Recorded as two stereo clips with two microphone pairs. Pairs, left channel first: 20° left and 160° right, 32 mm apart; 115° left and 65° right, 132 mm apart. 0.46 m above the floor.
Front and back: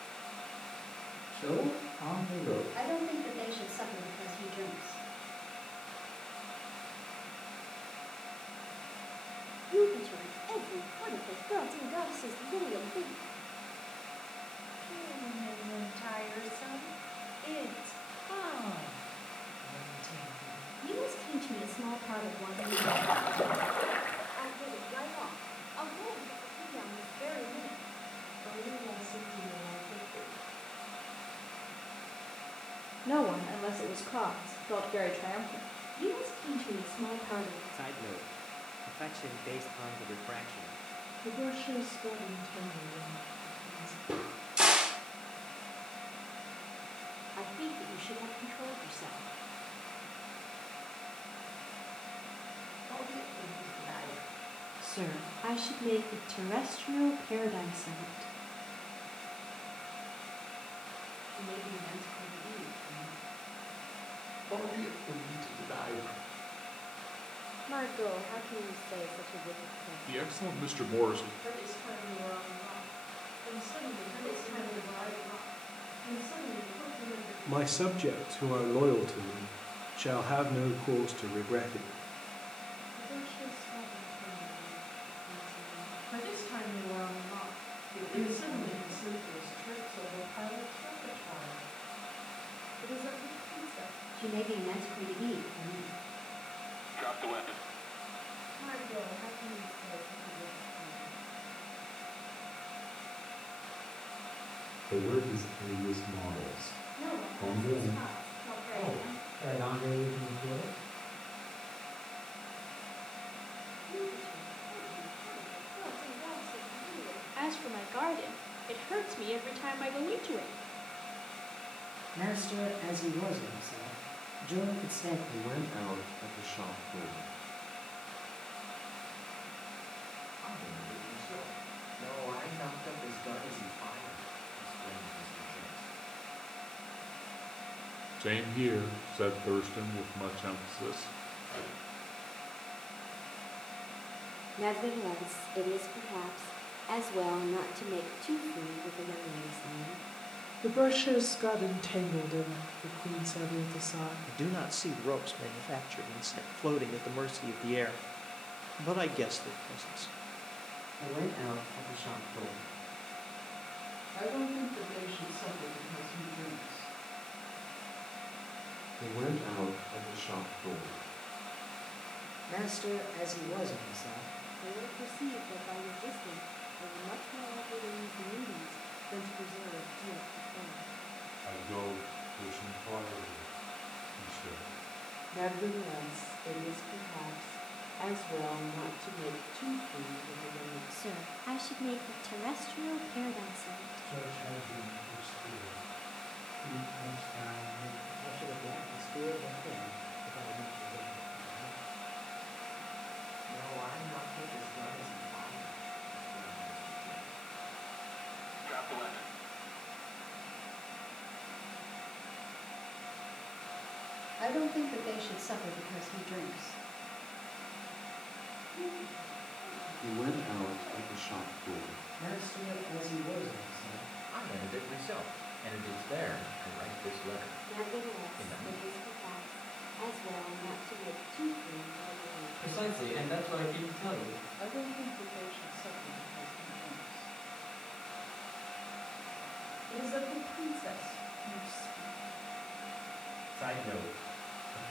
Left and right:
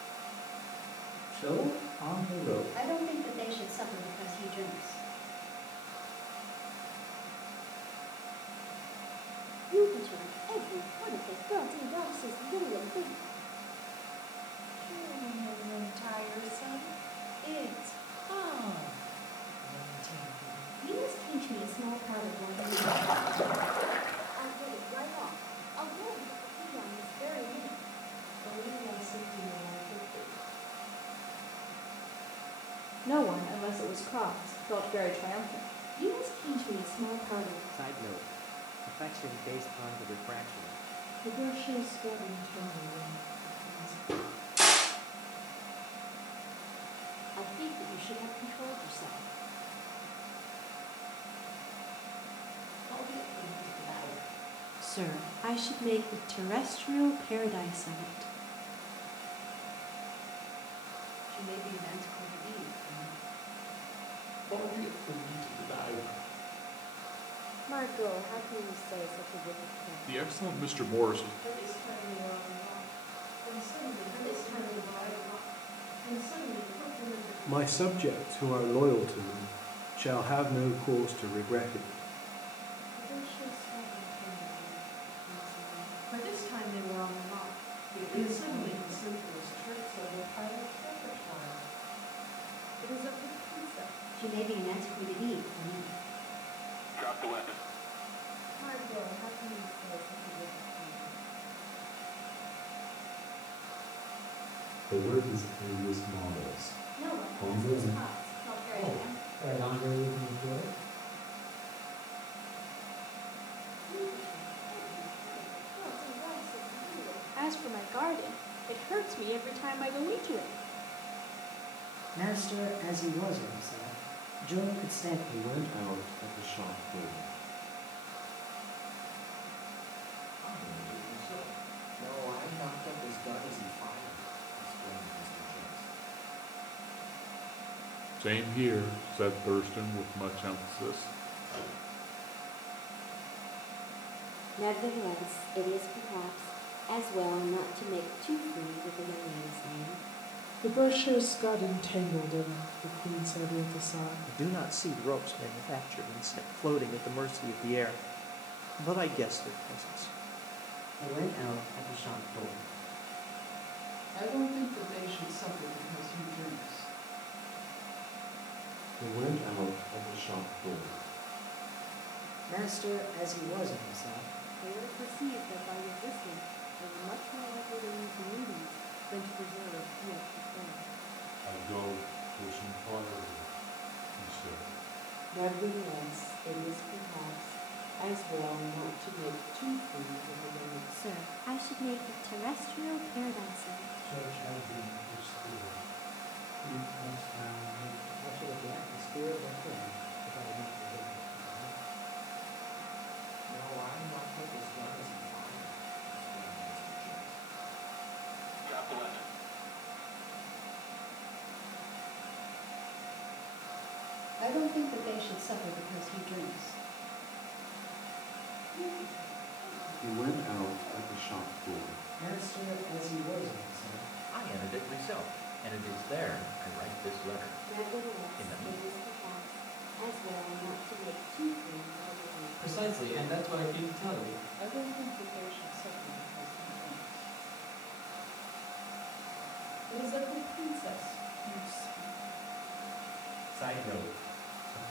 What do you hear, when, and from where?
1.3 s a man speaking: 45° left, 2.5 m
2.7 s a woman speaking: 140° right, 3 m
9.7 s a woman speaking: 65° right, 1.3 m
14.8 s a woman speaking: 20° right, 1.7 m
20.8 s a woman speaking: 65° right, 1.8 m
22.6 s a splash: 55° left, 0.6 m
24.4 s a woman speaking: 25° right, 1.7 m
28.4 s a woman speaking: 70° left, 2.5 m
33.0 s a woman speaking: 60° left, 1.0 m
36.0 s a woman speaking: 25° right, 2.5 m
37.7 s a man speaking: 60° right, 0.9 m
41.2 s a woman speaking: 40° right, 1.5 m
44.1 s a crack: 145° right, 1.3 m
47.4 s a woman speaking: 145° left, 1.3 m
52.9 s a man speaking: 75° left, 4.5 m
54.8 s a woman speaking: 150° right, 0.9 m
61.3 s a woman speaking: 150° right, 1.9 m
64.5 s a man speaking: 105° left, 2.5 m
67.7 s a woman speaking: 60° left, 0.9 m
70.1 s a man speaking: 140° right, 1.1 m
71.4 s a woman speaking: 130° left, 4.5 m
74.1 s a woman speaking: 15° left, 4 m
77.5 s a man speaking: 155° left, 1.0 m
83.0 s a woman speaking: 85° left, 3.5 m
86.1 s a woman speaking: 10° left, 3 m
87.9 s a woman speaking: 170° right, 5 m
92.8 s a woman speaking: 140° right, 2.0 m
94.2 s a woman speaking: 160° left, 4.5 m
97.0 s a man speaking: 70° left, 0.9 m
98.6 s a woman speaking: 175° right, 2.5 m
104.9 s a man speaking: 60° left, 2.5 m
107.0 s a woman speaking: 25° left, 5 m
108.7 s a man speaking: 105° right, 3 m
113.9 s a woman speaking: 70° left, 1.9 m
117.4 s a woman speaking: 115° right, 1.1 m
122.2 s a man speaking: 140° right, 3 m
125.3 s a man speaking: 80° right, 1.4 m
130.4 s a man speaking: 95° left, 4 m
132.0 s a man speaking: 25° right, 2 m
138.2 s a man speaking: 130° right, 0.8 m
141.4 s a microwave: 5° left, 4 m
144.6 s a woman speaking: 110° left, 1.2 m
150.6 s a woman speaking: 85° left, 1.1 m
154.3 s a man speaking: 105° left, 0.7 m
161.0 s a man speaking: 170° right, 3 m
164.1 s a woman speaking: 30° left, 4 m
169.0 s a man speaking: 90° right, 1.6 m
172.5 s a man speaking: 30° right, 1.4 m
174.6 s a woman speaking: 110° right, 0.8 m
181.4 s a man speaking: 95° right, 2.5 m
185.3 s a woman speaking: 40° right, 1.8 m
190.9 s a woman speaking: 85° left, 0.7 m
194.0 s a man speaking: 75° left, 2.5 m
198.2 s a man speaking: 120° right, 1.6 m
203.5 s a man speaking: 160° left, 4.5 m
208.7 s a man speaking: 25° right, 2 m
214.4 s a woman speaking: 85° right, 2.5 m
218.7 s a woman speaking: 70° left, 4 m
220.0 s a man speaking: 165° left, 1.4 m
222.2 s a man speaking: 45° left, 2.5 m
224.3 s a man speaking: 165° right, 1.8 m
227.7 s a woman speaking: 55° right, 1.5 m
232.6 s a man speaking: straight ahead, 3.5 m
234.6 s a woman speaking: 35° right, 1.9 m
239.9 s a woman speaking: 80° left, 2.5 m
243.6 s a man speaking: 135° right, 5 m